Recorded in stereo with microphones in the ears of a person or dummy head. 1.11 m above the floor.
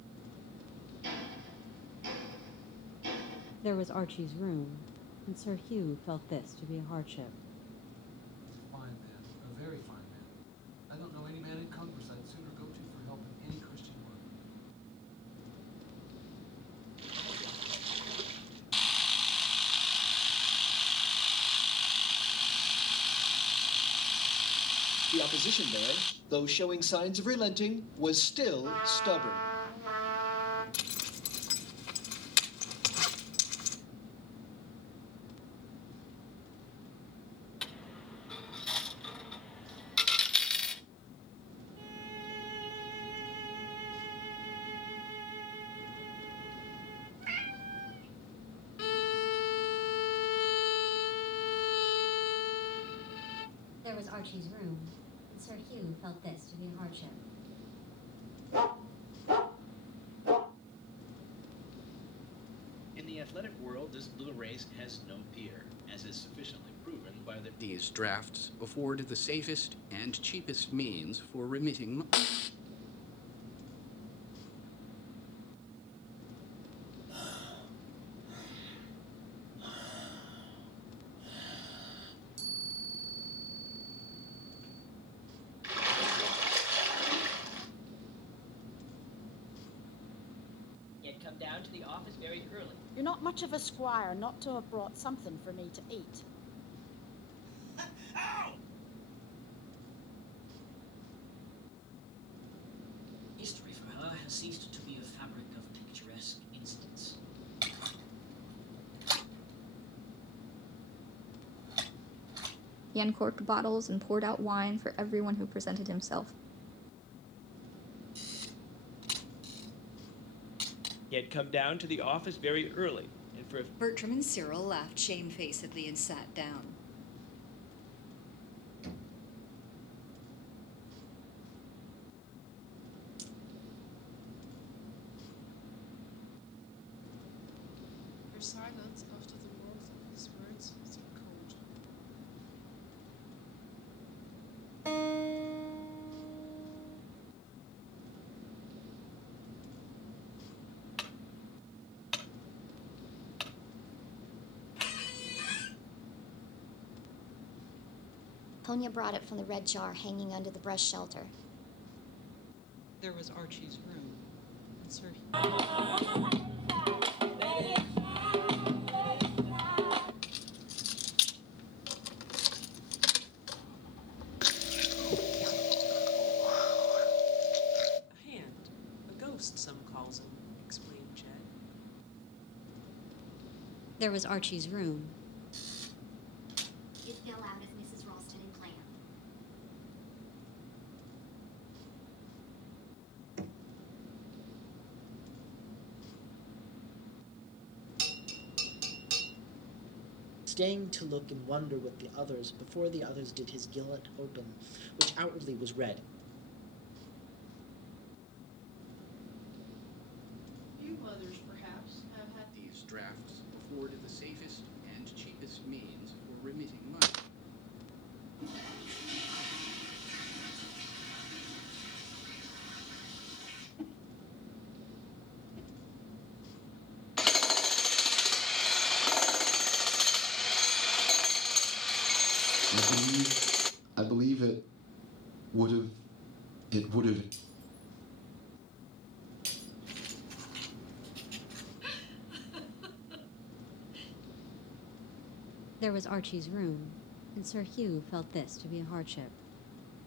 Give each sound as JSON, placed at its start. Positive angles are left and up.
{"t": 1.0, "sound": "ticking", "side_deg": -65, "distance_m": 8.5}
{"t": 3.6, "sound": "a woman speaking", "side_deg": 35, "distance_m": 0.5}
{"t": 8.4, "sound": "a man speaking", "side_deg": -80, "distance_m": 7.5}
{"t": 13.5, "sound": "ticking", "side_deg": 0, "distance_m": 1.1}
{"t": 17.0, "sound": "a splash", "side_deg": -30, "distance_m": 1.5}
{"t": 18.7, "sound": "a camera shutter", "side_deg": 0, "distance_m": 0.6}
{"t": 25.1, "sound": "a man speaking", "side_deg": 30, "distance_m": 1.8}
{"t": 28.6, "sound": "a trumpet", "side_deg": -75, "distance_m": 6.5}
{"t": 30.7, "sound": "a zipper", "side_deg": 65, "distance_m": 3.5}
{"t": 37.6, "sound": "a dropped coin", "side_deg": 5, "distance_m": 0.5}
{"t": 41.8, "sound": "a violin", "side_deg": -15, "distance_m": 0.8}
{"t": 47.2, "sound": "a cat meowing", "side_deg": -40, "distance_m": 1.2}
{"t": 48.8, "sound": "a violin", "side_deg": 55, "distance_m": 0.6}
{"t": 53.8, "sound": "a woman speaking", "side_deg": -25, "distance_m": 3.5}
{"t": 58.5, "sound": "a dog barking", "side_deg": -70, "distance_m": 9.0}
{"t": 63.0, "sound": "a man speaking", "side_deg": 5, "distance_m": 2.5}
{"t": 67.6, "sound": "a man speaking", "side_deg": 10, "distance_m": 0.8}
{"t": 72.1, "sound": "a snare drum", "side_deg": 65, "distance_m": 1.1}
{"t": 77.1, "sound": "a gasp", "side_deg": -30, "distance_m": 8.0}
{"t": 82.4, "sound": "a chime", "side_deg": -55, "distance_m": 4.5}
{"t": 85.6, "sound": "a splash", "side_deg": -15, "distance_m": 6.0}
{"t": 91.0, "sound": "a man speaking", "side_deg": -25, "distance_m": 4.5}
{"t": 93.0, "sound": "a woman speaking", "side_deg": 25, "distance_m": 0.6}
{"t": 97.5, "sound": "laughter", "side_deg": -65, "distance_m": 8.5}
{"t": 103.4, "sound": "a man speaking", "side_deg": -75, "distance_m": 8.5}
{"t": 107.6, "sound": "a camera shutter", "side_deg": -25, "distance_m": 7.5}
{"t": 112.9, "sound": "a woman speaking", "side_deg": -15, "distance_m": 0.5}
{"t": 118.2, "sound": "a camera shutter", "side_deg": -30, "distance_m": 5.5}
{"t": 121.1, "sound": "a man speaking", "side_deg": 35, "distance_m": 0.9}
{"t": 123.8, "sound": "a woman speaking", "side_deg": 45, "distance_m": 1.3}
{"t": 128.8, "sound": "knocking", "side_deg": -55, "distance_m": 9.0}
{"t": 133.2, "sound": "a pop", "side_deg": -85, "distance_m": 8.5}
{"t": 138.3, "sound": "a woman speaking", "side_deg": 65, "distance_m": 3.5}
{"t": 144.8, "sound": "a guitar", "side_deg": -15, "distance_m": 4.5}
{"t": 151.0, "sound": "a clunk", "side_deg": 0, "distance_m": 2.0}
{"t": 154.8, "sound": "a squeak", "side_deg": 25, "distance_m": 1.0}
{"t": 158.6, "sound": "a woman speaking", "side_deg": 20, "distance_m": 0.7}
{"t": 163.0, "sound": "a woman speaking", "side_deg": 45, "distance_m": 2.0}
{"t": 165.3, "sound": "singing", "side_deg": -25, "distance_m": 0.6}
{"t": 170.2, "sound": "keys jangling", "side_deg": 80, "distance_m": 1.3}
{"t": 174.4, "sound": "chewing", "side_deg": 45, "distance_m": 0.9}
{"t": 178.1, "sound": "a woman speaking", "side_deg": 75, "distance_m": 2.0}
{"t": 184.0, "sound": "a woman speaking", "side_deg": 35, "distance_m": 0.9}
{"t": 185.5, "sound": "a camera shutter", "side_deg": -70, "distance_m": 6.0}
{"t": 187.1, "sound": "a woman speaking", "side_deg": -75, "distance_m": 9.5}
{"t": 193.4, "sound": "knocking", "side_deg": -55, "distance_m": 1.0}
{"t": 198.0, "sound": "a bell", "side_deg": -75, "distance_m": 3.0}
{"t": 200.5, "sound": "a man speaking", "side_deg": -40, "distance_m": 1.2}
{"t": 205.0, "sound": "a snare drum", "side_deg": 20, "distance_m": 0.7}
{"t": 210.8, "sound": "a woman speaking", "side_deg": -80, "distance_m": 8.0}
{"t": 212.5, "sound": "a man speaking", "side_deg": -55, "distance_m": 1.9}
{"t": 217.0, "sound": "a gunshot", "side_deg": -75, "distance_m": 0.5}
{"t": 218.4, "sound": "a toilet flushing", "side_deg": -30, "distance_m": 2.5}
{"t": 223.8, "sound": "a whoosh", "side_deg": -10, "distance_m": 2.5}
{"t": 227.2, "sound": "hammering", "side_deg": 5, "distance_m": 0.5}
{"t": 232.7, "sound": "a man speaking", "side_deg": -80, "distance_m": 1.5}
{"t": 237.3, "sound": "breaking glass", "side_deg": -55, "distance_m": 6.5}
{"t": 239.8, "sound": "cutlery clinking", "side_deg": -60, "distance_m": 8.5}
{"t": 241.8, "sound": "a giggle", "side_deg": -5, "distance_m": 4.5}
{"t": 245.8, "sound": "a woman speaking", "side_deg": 65, "distance_m": 0.5}